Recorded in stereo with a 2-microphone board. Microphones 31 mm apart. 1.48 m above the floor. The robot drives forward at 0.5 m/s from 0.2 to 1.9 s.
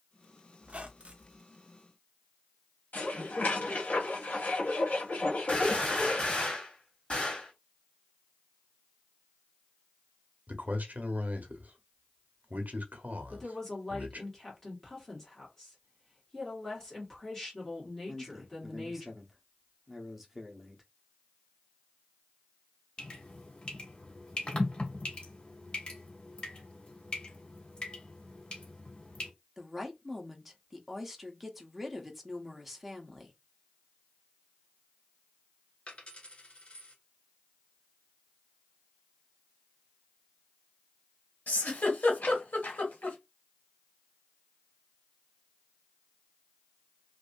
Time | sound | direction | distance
0.6 | a squeak | 40° right (ahead or behind) | 0.5 m
2.9 | dishes clattering | 55° left (ahead or behind) | 1.2 m
5.5 | a gunshot | 35° left (ahead or behind) | 2 m
10.5 | a man speaking | 55° right (ahead or behind) | 0.8 m
13.3 | a woman speaking | 15° left (ahead or behind) | 1.4 m
18.1 | a man speaking | 5° right (ahead or behind) | 0.8 m
23.0 | dripping | 30° left (ahead or behind) | 1.2 m
29.6 | a woman speaking | 5° right (ahead or behind) | 0.8 m
35.9 | a dropped coin | 40° left (ahead or behind) | 1.8 m
41.5 | a giggle | 75° left (ahead or behind) | 1.3 m